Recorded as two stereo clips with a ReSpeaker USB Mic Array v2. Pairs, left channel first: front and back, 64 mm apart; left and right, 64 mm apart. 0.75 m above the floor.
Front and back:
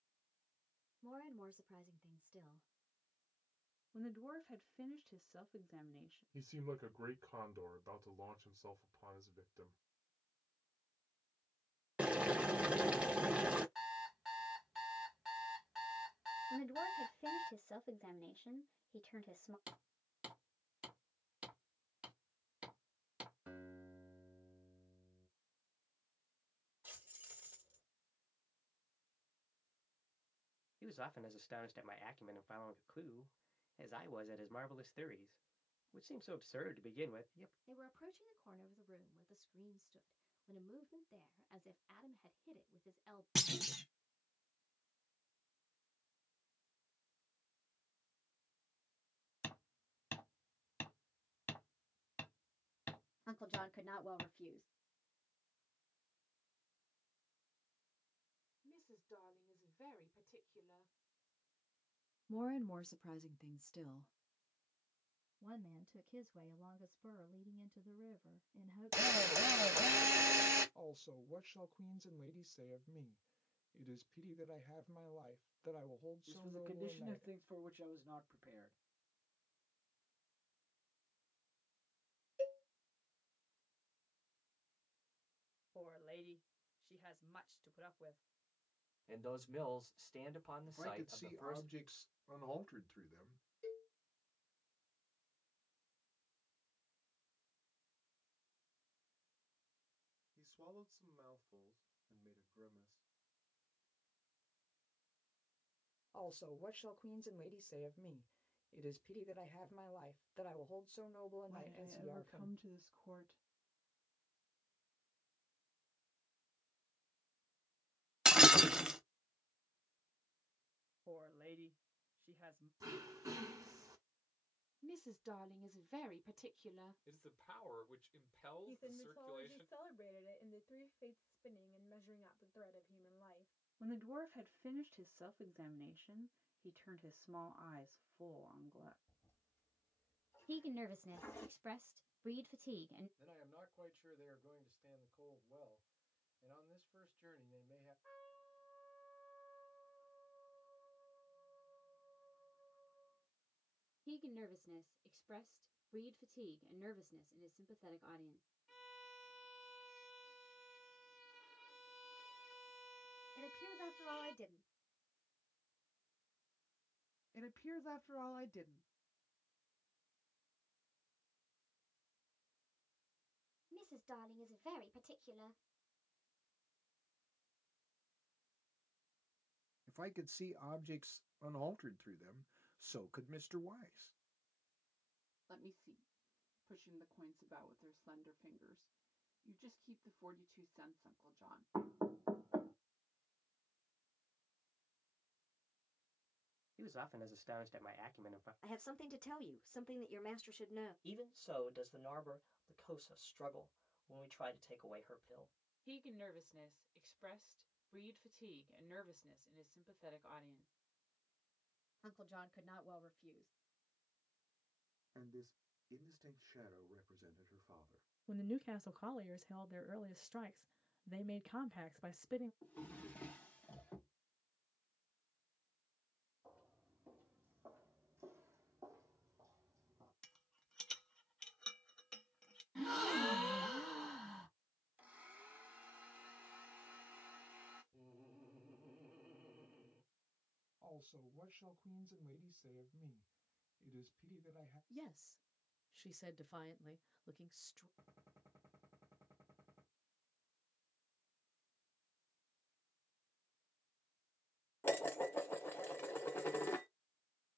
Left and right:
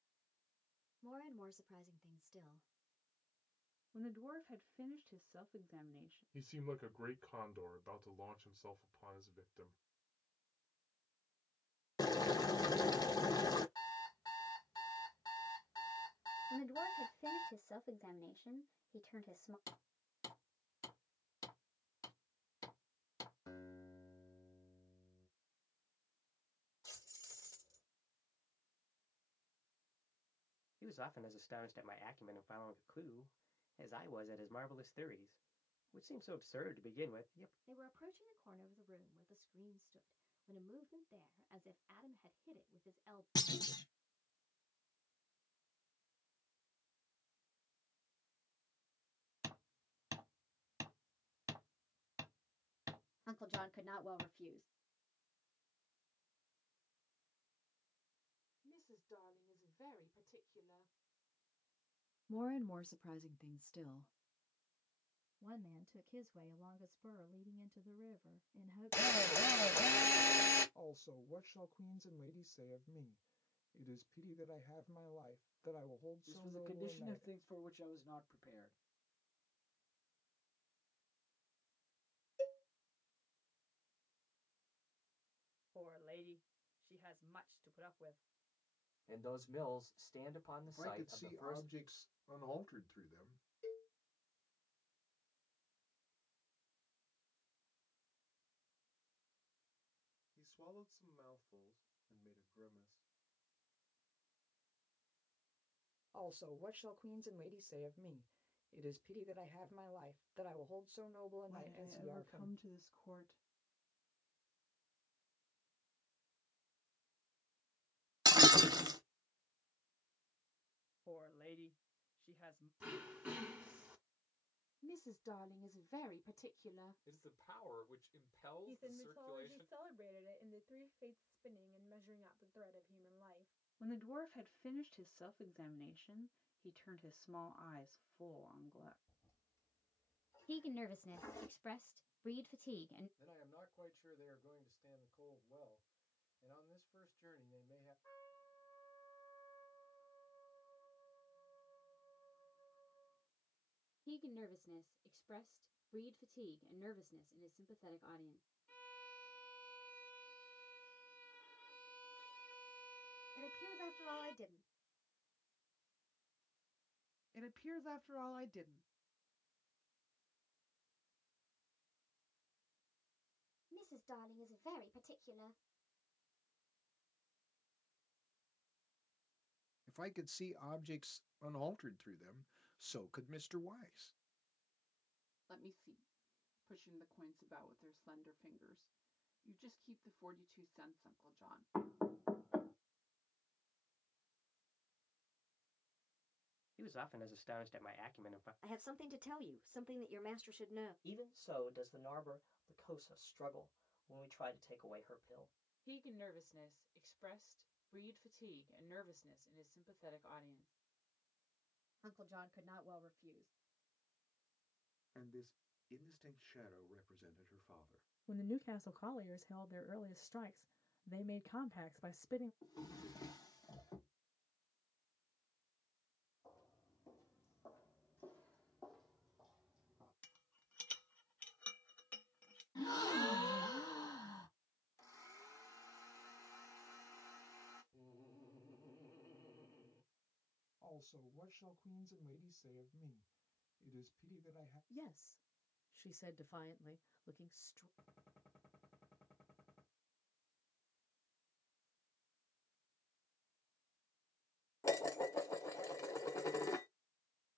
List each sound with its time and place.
1.0 s a woman speaking: 160° right, 0.9 m
3.9 s a woman speaking: 100° right, 0.6 m
6.3 s a man speaking: 160° right, 1.3 m
12.0 s boiling: 110° left, 0.9 m
13.8 s an alarm clock: 95° left, 1.2 m
16.5 s a woman speaking: 55° left, 1.2 m
19.7 s hammering: 110° left, 1.5 m
23.5 s a guitar: 115° left, 1.7 m
26.8 s keys jangling: 120° left, 1.5 m
30.8 s a man speaking: 75° left, 0.8 m
37.7 s a woman speaking: 100° right, 1.1 m
43.4 s a clunk: 95° left, 0.6 m
49.4 s hammering: 55° right, 0.9 m
53.3 s a woman speaking: 25° left, 0.8 m
58.6 s a woman speaking: 50° left, 1.4 m
62.3 s a woman speaking: 60° left, 0.5 m
65.4 s a woman speaking: 135° right, 1.1 m
68.9 s a drill: 140° left, 1.2 m
70.8 s a woman speaking: 90° left, 0.7 m
76.3 s a man speaking: 125° left, 1.3 m
82.4 s a cowbell: 120° left, 1.5 m
85.8 s a woman speaking: 95° right, 0.7 m
89.1 s a man speaking: 85° left, 1.4 m
90.7 s a man speaking: 80° left, 1.5 m
93.6 s a cowbell: 55° left, 1.1 m
100.4 s a man speaking: 135° left, 1.3 m
106.1 s a woman speaking: 50° right, 0.9 m
111.5 s a woman speaking: 125° left, 1.2 m
118.2 s breaking glass: 100° right, 0.6 m
121.1 s a woman speaking: 145° left, 0.5 m
122.8 s throat clearing: 160° right, 1.2 m
124.8 s a woman speaking: 95° left, 1.2 m
127.1 s a man speaking: 70° left, 1.5 m
128.7 s a woman speaking: 45° right, 0.8 m
133.8 s a woman speaking: 150° left, 1.2 m
139.1 s a toilet flushing: 50° left, 1.2 m
140.5 s a woman speaking: 140° left, 0.6 m
143.2 s a man speaking: 110° left, 1.8 m
148.0 s a trumpet: 75° left, 1.7 m
154.1 s a woman speaking: 110° left, 1.3 m
158.7 s a violin: 85° left, 1.1 m
163.3 s a woman speaking: 50° left, 1.2 m
167.3 s a woman speaking: straight ahead, 0.5 m
173.7 s a woman speaking: 105° left, 1.6 m
179.9 s a man speaking: straight behind, 0.6 m
185.5 s a woman speaking: 175° right, 1.0 m
191.7 s knocking: 175° right, 0.8 m
196.8 s a man speaking: 155° left, 0.8 m
198.6 s a woman speaking: 50° right, 0.8 m
201.0 s a man speaking: 80° left, 1.5 m
205.9 s a woman speaking: 105° left, 1.6 m
212.0 s a woman speaking: 80° right, 0.7 m
215.2 s a man speaking: 170° left, 1.0 m
218.3 s a woman speaking: 100° left, 0.6 m
222.6 s a drawer: 65° left, 0.7 m
226.4 s footsteps: 110° left, 1.6 m; by 230.1 s 155° right, 1.3 m
230.2 s a rattle: 60° left, 0.8 m
232.8 s a gasp: 90° left, 1.5 m
235.0 s a blender: 115° left, 1.9 m
237.9 s laughter: 105° left, 1.5 m
240.8 s a woman speaking: 120° left, 2.0 m
244.9 s a woman speaking: 90° left, 0.5 m
248.0 s a gunshot: 160° left, 1.4 m
254.8 s dishes clattering: 55° left, 0.8 m